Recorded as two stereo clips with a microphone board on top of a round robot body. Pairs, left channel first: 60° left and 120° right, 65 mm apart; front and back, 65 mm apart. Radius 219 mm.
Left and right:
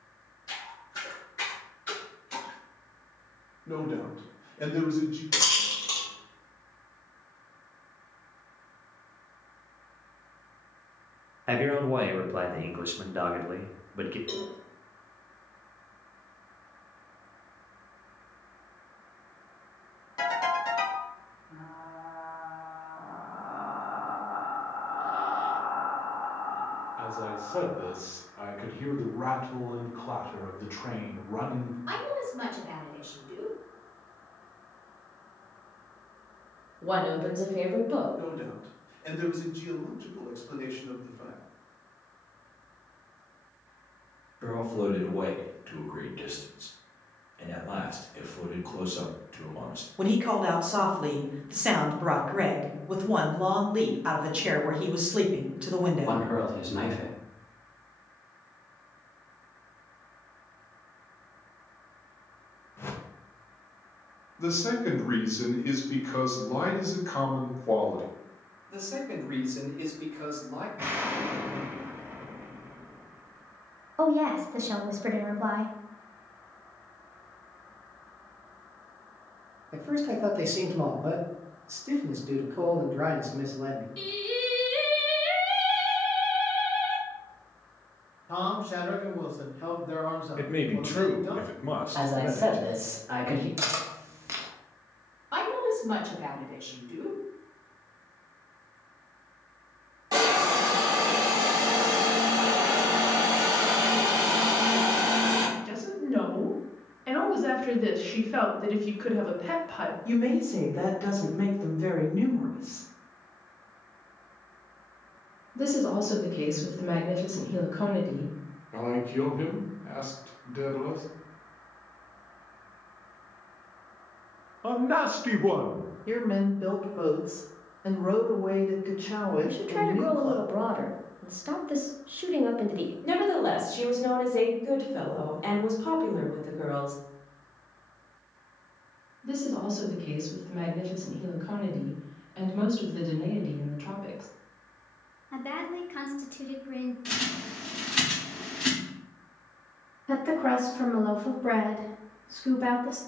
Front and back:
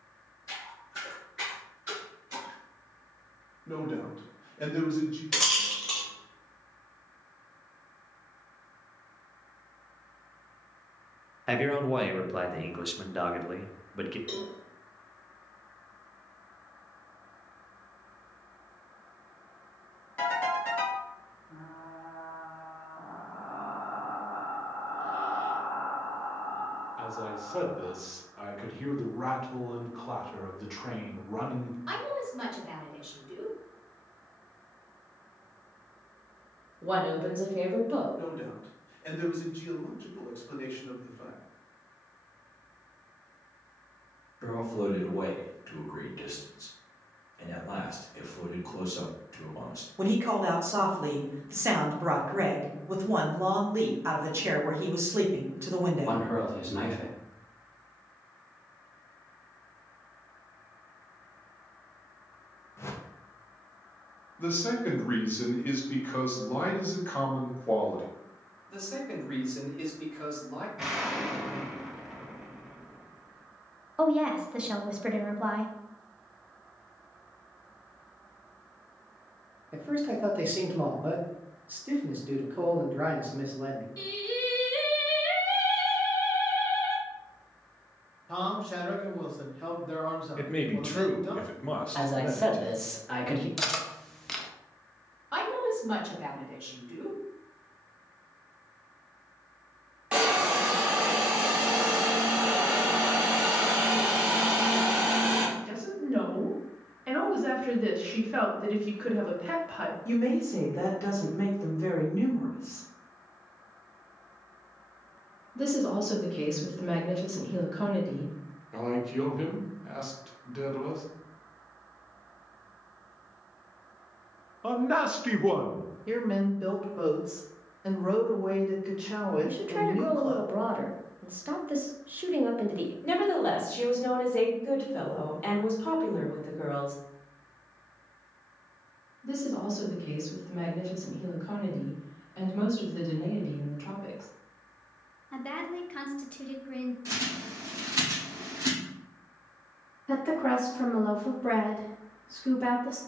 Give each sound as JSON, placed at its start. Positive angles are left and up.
{"t": 0.5, "sound": "footsteps", "azimuth_deg": 40, "distance_m": 0.9}
{"t": 3.7, "sound": "a man speaking", "azimuth_deg": 60, "distance_m": 1.1}
{"t": 5.3, "sound": "a rattle", "azimuth_deg": 85, "distance_m": 0.9}
{"t": 11.5, "sound": "a man speaking", "azimuth_deg": -90, "distance_m": 0.6}
{"t": 14.3, "sound": "a cowbell", "azimuth_deg": 120, "distance_m": 1.1}
{"t": 20.2, "sound": "a ringtone", "azimuth_deg": 65, "distance_m": 1.4}
{"t": 21.5, "sound": "frying", "azimuth_deg": 30, "distance_m": 1.7}
{"t": 27.0, "sound": "a man speaking", "azimuth_deg": 90, "distance_m": 1.1}
{"t": 31.9, "sound": "a woman speaking", "azimuth_deg": -105, "distance_m": 1.5}
{"t": 36.8, "sound": "a woman speaking", "azimuth_deg": -155, "distance_m": 1.3}
{"t": 38.1, "sound": "a man speaking", "azimuth_deg": 45, "distance_m": 1.7}
{"t": 44.4, "sound": "a man speaking", "azimuth_deg": 10, "distance_m": 1.5}
{"t": 50.0, "sound": "a man speaking", "azimuth_deg": 175, "distance_m": 1.0}
{"t": 56.0, "sound": "a man speaking", "azimuth_deg": 50, "distance_m": 1.6}
{"t": 62.8, "sound": "a whoosh", "azimuth_deg": 25, "distance_m": 0.6}
{"t": 64.4, "sound": "a man speaking", "azimuth_deg": 50, "distance_m": 0.9}
{"t": 68.7, "sound": "a man speaking", "azimuth_deg": -75, "distance_m": 1.3}
{"t": 70.8, "sound": "an explosion", "azimuth_deg": -95, "distance_m": 0.9}
{"t": 74.0, "sound": "a woman speaking", "azimuth_deg": -110, "distance_m": 0.7}
{"t": 79.7, "sound": "a man speaking", "azimuth_deg": -130, "distance_m": 0.9}
{"t": 84.0, "sound": "singing", "azimuth_deg": -10, "distance_m": 1.6}
{"t": 88.3, "sound": "a man speaking", "azimuth_deg": 75, "distance_m": 0.9}
{"t": 90.4, "sound": "a man speaking", "azimuth_deg": 60, "distance_m": 0.6}
{"t": 92.0, "sound": "a man speaking", "azimuth_deg": -85, "distance_m": 1.0}
{"t": 93.6, "sound": "cutlery clinking", "azimuth_deg": -85, "distance_m": 0.6}
{"t": 95.3, "sound": "a woman speaking", "azimuth_deg": -110, "distance_m": 1.3}
{"t": 100.1, "sound": "a hiss", "azimuth_deg": -105, "distance_m": 0.8}
{"t": 105.6, "sound": "a woman speaking", "azimuth_deg": 140, "distance_m": 1.0}
{"t": 110.0, "sound": "a woman speaking", "azimuth_deg": 30, "distance_m": 1.4}
{"t": 115.5, "sound": "a woman speaking", "azimuth_deg": 80, "distance_m": 1.1}
{"t": 118.7, "sound": "a man speaking", "azimuth_deg": 100, "distance_m": 1.0}
{"t": 124.6, "sound": "a man speaking", "azimuth_deg": -120, "distance_m": 0.6}
{"t": 126.1, "sound": "a woman speaking", "azimuth_deg": 110, "distance_m": 0.7}
{"t": 129.4, "sound": "a woman speaking", "azimuth_deg": -150, "distance_m": 0.7}
{"t": 133.0, "sound": "a woman speaking", "azimuth_deg": 50, "distance_m": 1.4}
{"t": 139.2, "sound": "a woman speaking", "azimuth_deg": -15, "distance_m": 1.9}
{"t": 145.3, "sound": "a woman speaking", "azimuth_deg": 50, "distance_m": 0.7}
{"t": 147.1, "sound": "a bird", "azimuth_deg": 145, "distance_m": 1.0}
{"t": 150.1, "sound": "a woman speaking", "azimuth_deg": 30, "distance_m": 1.1}